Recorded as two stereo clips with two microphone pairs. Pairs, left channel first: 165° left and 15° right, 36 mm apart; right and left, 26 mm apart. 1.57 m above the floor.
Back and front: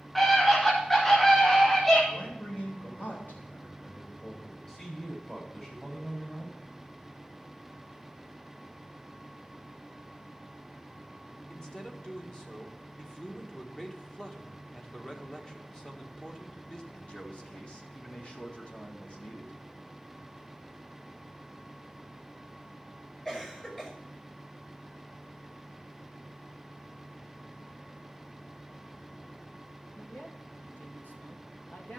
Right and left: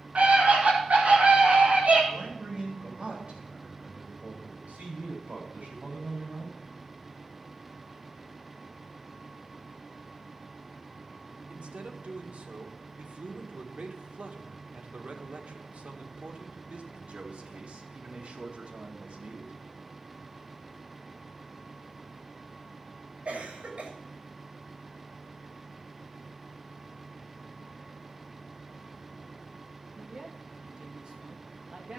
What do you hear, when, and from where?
0.1 s a scream: 85° left, 5 m; by 2.0 s 80° left, 6.5 m
2.1 s a man speaking: 130° left, 7 m
4.7 s a woman speaking: 95° left, 7.5 m
11.5 s a man speaking: 95° left, 1.8 m
16.9 s a man speaking: 110° left, 1.9 m
23.2 s a cough: 100° left, 5.5 m
29.9 s a man speaking: 140° left, 2.5 m